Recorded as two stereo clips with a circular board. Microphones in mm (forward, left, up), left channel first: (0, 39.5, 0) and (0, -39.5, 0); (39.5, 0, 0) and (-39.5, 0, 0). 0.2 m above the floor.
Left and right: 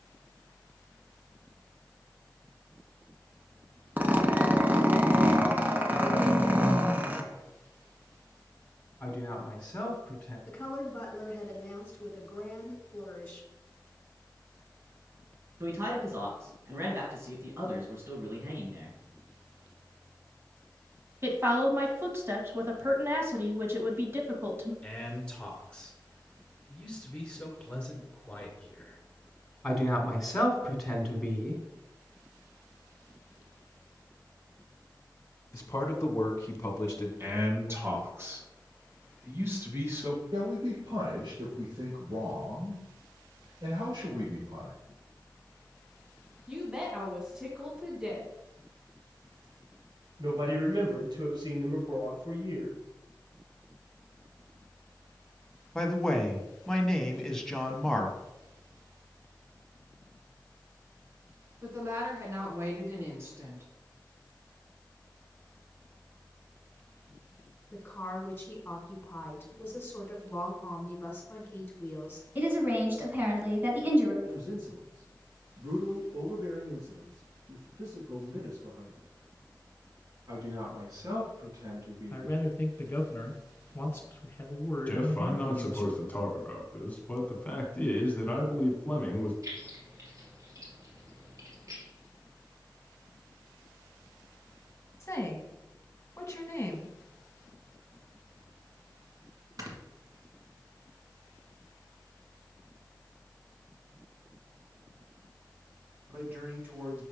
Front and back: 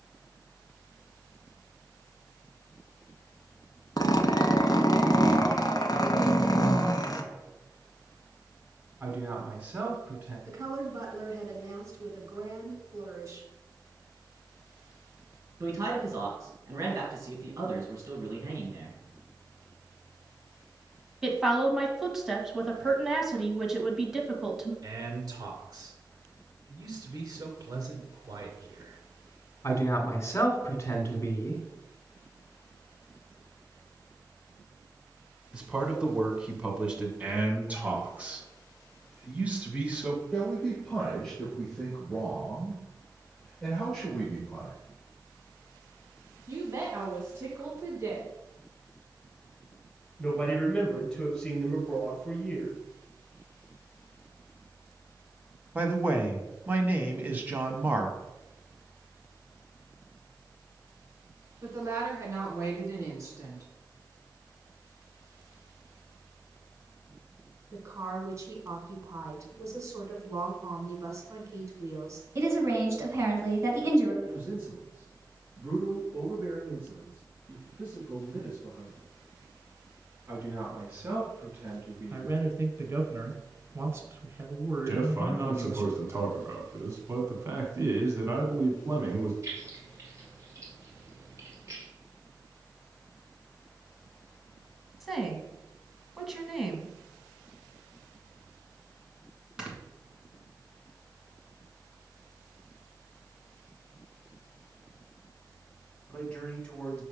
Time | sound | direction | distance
4.0 | a zipper | 25° right | 0.6 m
9.0 | a man speaking | 150° left | 1.5 m
10.5 | a woman speaking | 155° left | 2.0 m
15.6 | a man speaking | 140° right | 3 m
21.2 | a woman speaking | 100° right | 1.5 m
24.8 | a man speaking | 165° left | 2 m
29.6 | a man speaking | 5° left | 1.6 m
35.5 | a man speaking | 115° left | 1.2 m
37.2 | a man speaking | 120° right | 1.9 m
40.3 | a man speaking | 90° right | 3 m
46.5 | a woman speaking | 160° right | 1.4 m
50.2 | a man speaking | 85° right | 3 m
55.8 | a man speaking | 165° left | 1.0 m
61.6 | a woman speaking | 140° right | 2.5 m
67.7 | a woman speaking | 155° left | 2.5 m
72.3 | a woman speaking | 145° right | 1.9 m
74.2 | a man speaking | 120° right | 3 m
80.3 | a man speaking | 120° right | 3 m
82.1 | a man speaking | 145° left | 1.5 m
84.9 | a man speaking | 150° left | 1.2 m
89.4 | keys jangling | 130° right | 2.5 m
95.0 | a woman speaking | 95° left | 1.4 m
99.6 | snoring | 100° right | 1.6 m
106.1 | a man speaking | 60° right | 1.8 m